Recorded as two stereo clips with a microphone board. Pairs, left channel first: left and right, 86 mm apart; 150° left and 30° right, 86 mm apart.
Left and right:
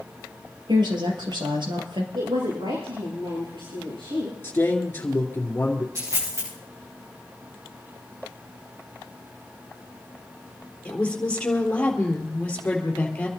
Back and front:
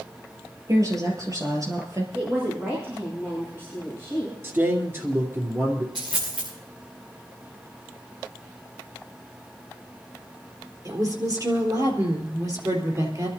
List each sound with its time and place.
0.7 s a woman speaking: 75° right, 4 m
2.1 s a woman speaking: 95° right, 9 m
4.4 s a man speaking: 25° left, 2.5 m
6.0 s a dropped coin: 40° right, 8 m
10.8 s a woman speaking: 15° left, 3.5 m